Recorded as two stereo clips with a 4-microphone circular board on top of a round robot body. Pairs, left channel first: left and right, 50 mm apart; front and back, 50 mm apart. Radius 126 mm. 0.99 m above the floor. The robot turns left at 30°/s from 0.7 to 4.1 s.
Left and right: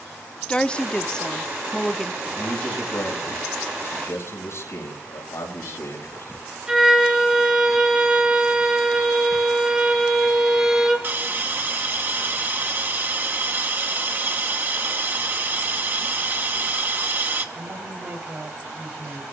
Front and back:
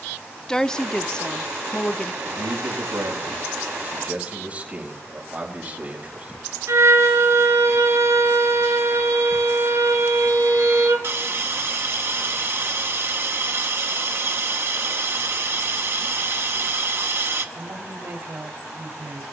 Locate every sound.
0.5 s a woman speaking: 55° left, 0.7 m; by 2.1 s 10° left, 0.7 m
2.2 s a man speaking: 175° left, 4.5 m; by 6.4 s 120° left, 4.5 m
6.7 s a violin: 165° right, 3 m
11.0 s a hiss: 140° right, 1.0 m
17.6 s a woman speaking: 135° right, 3 m